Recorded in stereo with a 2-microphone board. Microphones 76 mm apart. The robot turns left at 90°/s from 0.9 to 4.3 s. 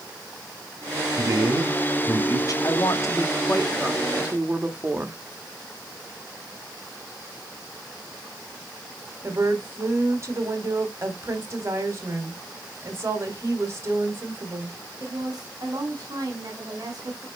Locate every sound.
1.2 s a man speaking: 110° right, 2.5 m; by 2.5 s 125° left, 2.5 m
2.6 s a woman speaking: 120° left, 1.4 m; by 5.2 s 30° right, 1.4 m
9.2 s a woman speaking: 35° right (ahead or behind), 2.5 m
15.0 s a woman speaking: 50° right (ahead or behind), 2 m